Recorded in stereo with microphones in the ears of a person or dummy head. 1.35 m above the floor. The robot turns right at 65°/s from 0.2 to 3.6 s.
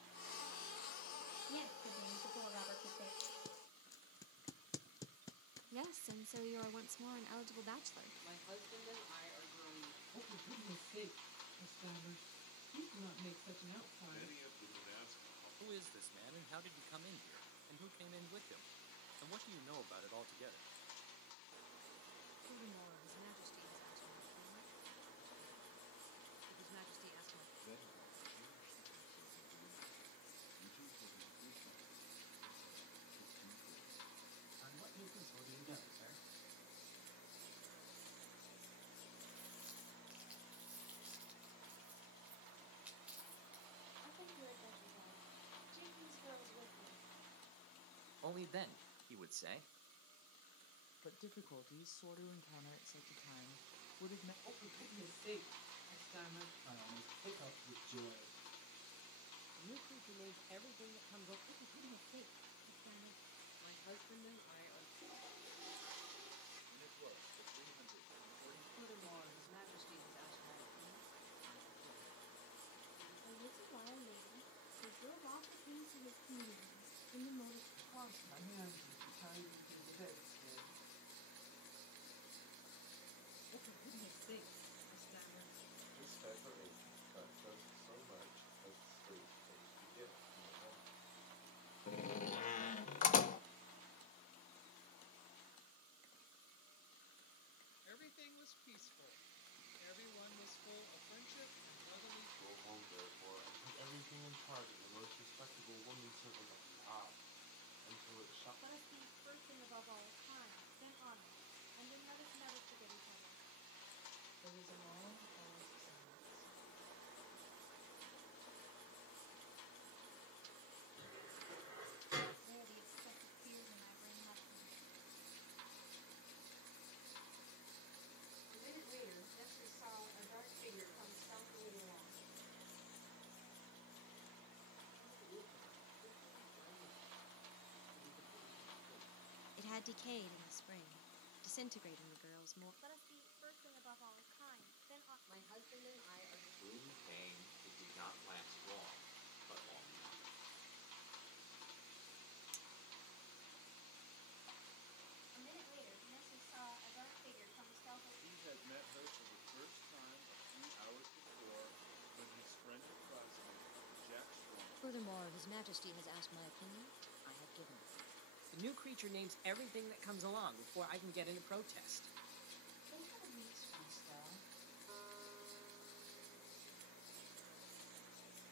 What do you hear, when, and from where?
1.5 s a woman speaking: 80° left, 3 m; by 3.1 s 175° right, 3 m
3.2 s tape being pulled: 30° left (ahead or behind), 0.6 m; by 6.7 s 15° left (ahead or behind), 0.6 m
5.7 s a woman speaking: 75° right (ahead or behind), 0.7 m
8.2 s a woman speaking: 5° right (ahead or behind), 5 m
10.1 s a woman speaking: 30° right (ahead or behind), 9 m
14.1 s a man speaking: 60° left (ahead or behind), 2.5 m
15.6 s a man speaking: 60° right (ahead or behind), 0.5 m
22.5 s a woman speaking: 75° right (ahead or behind), 1.4 m
27.6 s a man speaking: 60° left (ahead or behind), 1.7 m
34.6 s a man speaking: 35° right (ahead or behind), 8 m
39.3 s keys jangling: 5° right (ahead or behind), 3 m
44.0 s a woman speaking: 15° right (ahead or behind), 3.5 m
48.2 s a man speaking: 60° right (ahead or behind), 0.8 m
51.0 s a woman speaking: 70° left (ahead or behind), 0.7 m
54.4 s a woman speaking: 5° right (ahead or behind), 7.5 m
56.6 s a man speaking: 25° right (ahead or behind), 8.5 m
59.6 s a man speaking: 5° right (ahead or behind), 1.1 m
61.5 s a woman speaking: 60° right (ahead or behind), 1.9 m
63.6 s a woman speaking: 50° left (ahead or behind), 1.8 m
65.0 s a toilet flushing: 5° right (ahead or behind), 9 m
66.7 s a man speaking: 65° right (ahead or behind), 1.9 m
68.8 s a woman speaking: 5° right (ahead or behind), 3.5 m
73.2 s a woman speaking: 35° left (ahead or behind), 2.5 m
77.8 s a woman speaking: 5° right (ahead or behind), 9 m
83.5 s a woman speaking: 55° left (ahead or behind), 2.0 m
86.0 s a man speaking: 10° right (ahead or behind), 5.5 m
91.9 s a door slam: 45° left (ahead or behind), 0.8 m
97.8 s a woman speaking: 55° left (ahead or behind), 0.8 m
102.4 s a man speaking: 30° right (ahead or behind), 9.5 m
108.6 s a woman speaking: 35° right (ahead or behind), 2 m
114.4 s a woman speaking: 20° left (ahead or behind), 4.5 m
121.0 s a cupboard door: 20° right (ahead or behind), 9.5 m
122.4 s a woman speaking: 80° right, 2.5 m
128.5 s a woman speaking: 25° right (ahead or behind), 9 m
135.0 s a man speaking: 10° left (ahead or behind), 4.5 m
139.6 s a woman speaking: 65° left (ahead or behind), 0.5 m
142.8 s a woman speaking: 35° right (ahead or behind), 0.8 m
145.3 s a woman speaking: 15° right (ahead or behind), 4 m
146.6 s a man speaking: 15° left (ahead or behind), 4.5 m
152.5 s a clink: 10° right (ahead or behind), 0.7 m
155.3 s a woman speaking: 5° right (ahead or behind), 9.5 m
158.2 s a man speaking: 40° right (ahead or behind), 1.8 m
164.8 s a woman speaking: 25° left (ahead or behind), 0.5 m
168.5 s a man speaking: 55° right (ahead or behind), 0.8 m
172.9 s a woman speaking: 15° right (ahead or behind), 8 m
174.9 s a guitar: 10° right (ahead or behind), 4 m